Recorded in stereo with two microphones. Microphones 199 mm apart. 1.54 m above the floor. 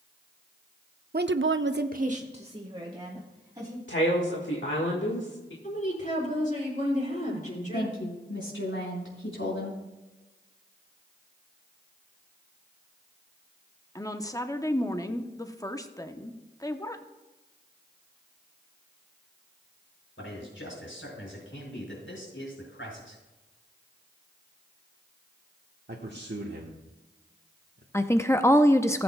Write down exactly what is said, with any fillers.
Winterbourne was impatient to see her again, and he Tales of the Islanders? How many tableaus are you going to have, Ginger? Thank you, Mister Land, he told him. And on Saturday morning, the first thing, they weren't. But it is just as certain as it can be that this is the crisis. I pursued him. I think her all you described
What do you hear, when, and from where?
1.1 s a woman speaking: 50° right (ahead or behind), 0.6 m; by 3.8 s 20° right (ahead or behind), 3 m
3.9 s a woman speaking: 70° left (ahead or behind), 1.5 m
5.6 s a woman speaking: 40° left (ahead or behind), 4 m
7.7 s a woman speaking: 85° left, 4 m
13.9 s a woman speaking: 15° left (ahead or behind), 0.7 m
20.2 s a man speaking: 80° left, 5.5 m
25.9 s a man speaking: 60° right (ahead or behind), 1.2 m
27.9 s a woman speaking: 15° left (ahead or behind), 0.5 m